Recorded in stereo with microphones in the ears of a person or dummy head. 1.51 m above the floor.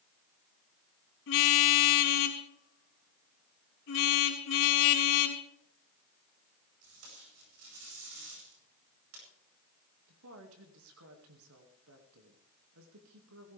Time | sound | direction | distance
1.3 | a car horn | 65° left (ahead or behind) | 4.5 m
6.8 | tape being pulled | 90° right | 8 m
10.1 | a woman speaking | 75° right (ahead or behind) | 2 m